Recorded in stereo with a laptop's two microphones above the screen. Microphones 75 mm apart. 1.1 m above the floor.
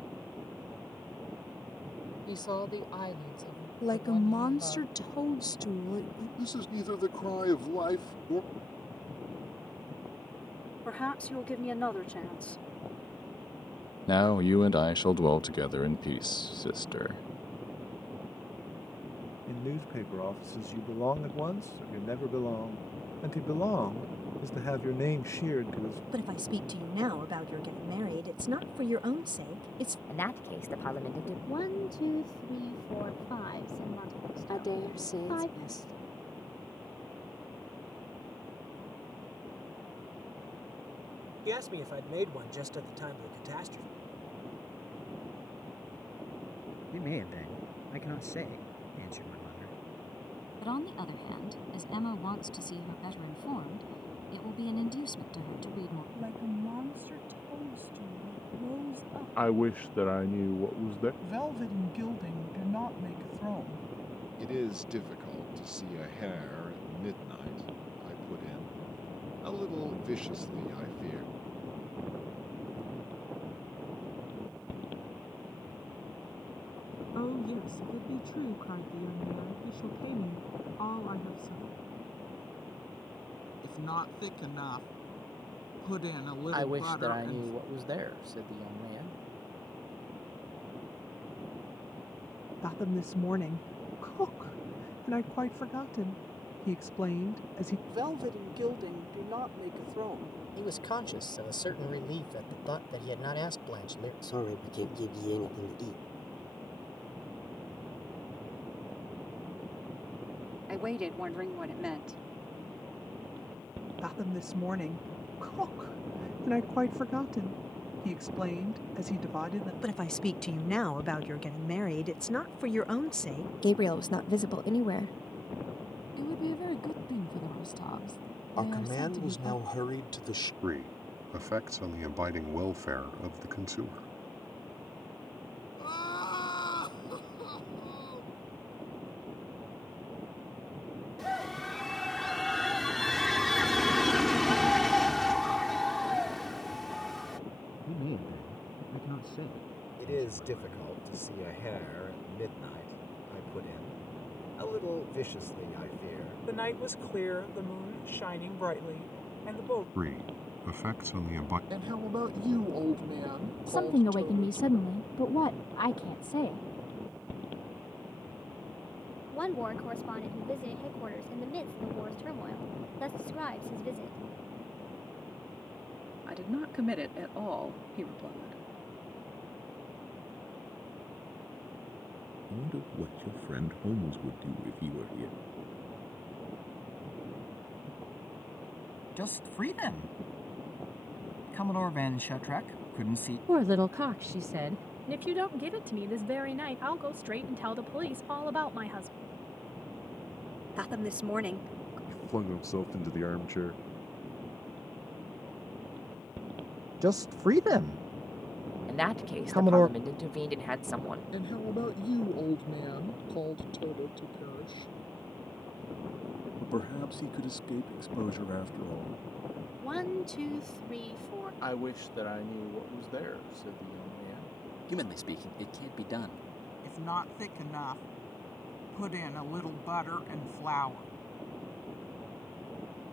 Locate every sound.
2.3 s a woman speaking: 70° left (ahead or behind); by 4.8 s 85° left
3.8 s a woman speaking: 60° left (ahead or behind)
6.4 s a man speaking: 75° left (ahead or behind)
10.8 s a woman speaking: 15° left (ahead or behind)
14.1 s a man speaking: 70° left (ahead or behind)
19.5 s a man speaking: 40° left (ahead or behind)
26.1 s a woman speaking: 75° right (ahead or behind)
30.1 s a woman speaking: 30° left (ahead or behind)
31.5 s a woman speaking: 75° left (ahead or behind)
34.5 s a woman speaking: 65° left (ahead or behind)
41.5 s a man speaking: 55° right (ahead or behind)
46.9 s a man speaking: 35° left (ahead or behind)
50.6 s a woman speaking: 80° left
56.1 s a woman speaking: 25° right (ahead or behind)
59.4 s a man speaking: 20° left (ahead or behind)
61.2 s a woman speaking: centre (ahead or behind)
64.4 s a man speaking: 10° right (ahead or behind)
77.2 s a woman speaking: 85° left
83.6 s a woman speaking: 70° left (ahead or behind)
86.5 s a man speaking: 55° right (ahead or behind)
92.6 s a woman speaking: 40° left (ahead or behind)
97.9 s a woman speaking: 80° right
100.6 s a man speaking: 80° left
104.2 s a man speaking: 75° left (ahead or behind)
110.7 s a woman speaking: 10° right (ahead or behind)
114.0 s a woman speaking: 10° right (ahead or behind)
119.8 s a woman speaking: 10° left (ahead or behind)
123.6 s a woman speaking: 70° left (ahead or behind)
126.2 s a woman speaking: 85° left
128.6 s a man speaking: 75° left (ahead or behind)
130.6 s a man speaking: 45° right (ahead or behind)
135.8 s crying: 75° left (ahead or behind)
141.2 s a scream: 5° left (ahead or behind)
147.9 s a man speaking: 90° left
150.0 s a man speaking: 30° left (ahead or behind)
156.5 s a woman speaking: 30° left (ahead or behind)
159.9 s a man speaking: 30° right (ahead or behind)
161.7 s a woman speaking: 80° right
163.7 s a woman speaking: 80° left
169.3 s a woman speaking: 20° left (ahead or behind)
176.2 s a woman speaking: 15° right (ahead or behind)
182.5 s a man speaking: 25° right (ahead or behind)
189.2 s a man speaking: 25° left (ahead or behind)
193.5 s a woman speaking: 35° right (ahead or behind)
195.1 s a woman speaking: 25° right (ahead or behind)
200.8 s a woman speaking: 20° right (ahead or behind)
202.1 s a man speaking: 45° left (ahead or behind)
207.0 s a man speaking: 50° right (ahead or behind)
208.9 s a woman speaking: centre (ahead or behind)
211.3 s a woman speaking: 85° left
216.6 s a man speaking: 75° left (ahead or behind)
219.8 s a woman speaking: 5° left (ahead or behind)
221.6 s a man speaking: 55° left (ahead or behind)
224.9 s a man speaking: 60° left (ahead or behind)
226.8 s a woman speaking: 35° left (ahead or behind)